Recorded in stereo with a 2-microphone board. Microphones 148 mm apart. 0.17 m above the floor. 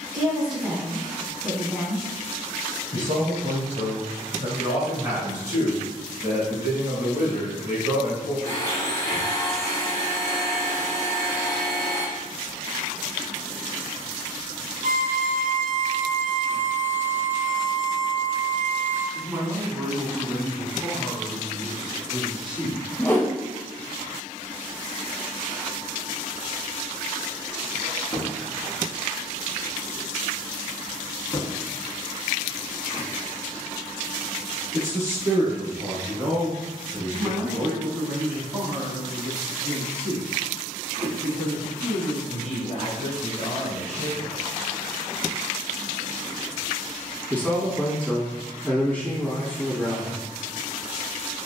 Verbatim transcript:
Do you have a pen? Take it down. We saw the point, so that it often happens too, that at the bidding of the wizard, they go and pull. My own word is to win the power of the sea. It's the spirit of the park, you know. My own word was to win the power of the sea. Because it feels to me that I just did all of We saw the plane tilt, and the machine rise from the ground.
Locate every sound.
0.1 s a woman speaking: 5° right (ahead or behind), 1.4 m
2.9 s a man speaking: 40° left (ahead or behind), 1.9 m
4.6 s a man speaking: 25° right (ahead or behind), 1.8 m
8.4 s a blender: 20° left (ahead or behind), 1.8 m
14.8 s a violin: 65° right (ahead or behind), 1.1 m
19.1 s a man speaking: 5° right (ahead or behind), 1.2 m
23.0 s a whoosh: 15° left (ahead or behind), 1.3 m
28.1 s a cupboard door: 30° left (ahead or behind), 0.7 m
34.7 s a man speaking: 20° right (ahead or behind), 1.3 m
37.1 s a man speaking: 20° right (ahead or behind), 1.0 m
42.3 s a man speaking: 45° left (ahead or behind), 1.7 m
47.3 s a man speaking: 10° left (ahead or behind), 1.8 m